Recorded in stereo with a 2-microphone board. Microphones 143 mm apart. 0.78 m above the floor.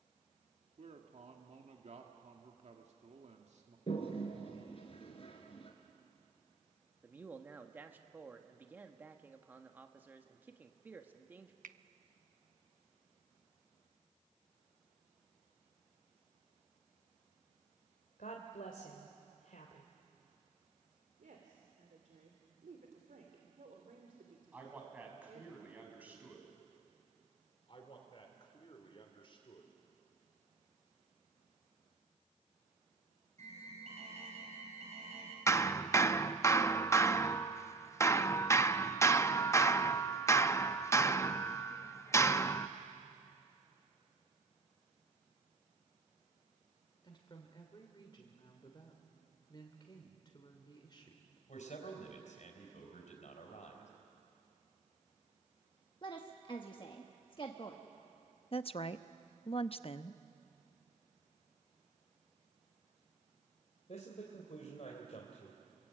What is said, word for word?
Whereupon Mona got upon her pedestal and The mule now dashed forward and began backing upon the officers and kicking fierce and dangerous. God bless him. Happy. Yes, and Jane, leave it frank. He'll arrange the details. I want that clearly understood. I want that clearly understood. And from every region round about, men came to learn the issue. For several minutes, Andy Foger did not arrive. Let us, as you say, scud forward. That's right. Lunch, then. This is the conclusion I have jumped to.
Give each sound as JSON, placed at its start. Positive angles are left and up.
{"t": 0.8, "sound": "a man speaking", "side_deg": -55, "distance_m": 1.8}
{"t": 3.9, "sound": "a toilet flushing", "side_deg": 45, "distance_m": 3.5}
{"t": 7.0, "sound": "a man speaking", "side_deg": -15, "distance_m": 1.2}
{"t": 11.6, "sound": "a finger snap", "side_deg": -75, "distance_m": 0.8}
{"t": 18.2, "sound": "a woman speaking", "side_deg": 80, "distance_m": 2.5}
{"t": 21.2, "sound": "a woman speaking", "side_deg": -75, "distance_m": 2.5}
{"t": 24.5, "sound": "a man speaking", "side_deg": -10, "distance_m": 5.0}
{"t": 27.7, "sound": "a man speaking", "side_deg": 40, "distance_m": 3.0}
{"t": 33.4, "sound": "an alarm", "side_deg": -55, "distance_m": 6.5}
{"t": 35.5, "sound": "hammering", "side_deg": 20, "distance_m": 0.6}
{"t": 47.0, "sound": "a woman speaking", "side_deg": 35, "distance_m": 2.5}
{"t": 51.5, "sound": "a man speaking", "side_deg": 60, "distance_m": 5.0}
{"t": 56.0, "sound": "a woman speaking", "side_deg": 35, "distance_m": 1.3}
{"t": 58.5, "sound": "a woman speaking", "side_deg": 45, "distance_m": 0.7}
{"t": 63.9, "sound": "a man speaking", "side_deg": 55, "distance_m": 2.5}